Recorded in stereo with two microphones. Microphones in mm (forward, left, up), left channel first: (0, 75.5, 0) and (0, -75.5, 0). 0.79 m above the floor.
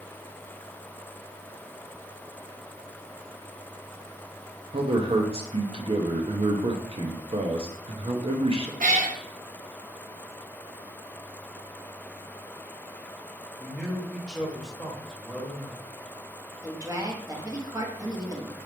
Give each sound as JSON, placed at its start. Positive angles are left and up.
{"t": 4.7, "sound": "a man speaking", "side_deg": -40, "distance_m": 0.7}
{"t": 8.8, "sound": "a cat meowing", "side_deg": -60, "distance_m": 0.5}
{"t": 13.6, "sound": "a man speaking", "side_deg": 0, "distance_m": 1.1}
{"t": 16.6, "sound": "a woman speaking", "side_deg": -20, "distance_m": 0.9}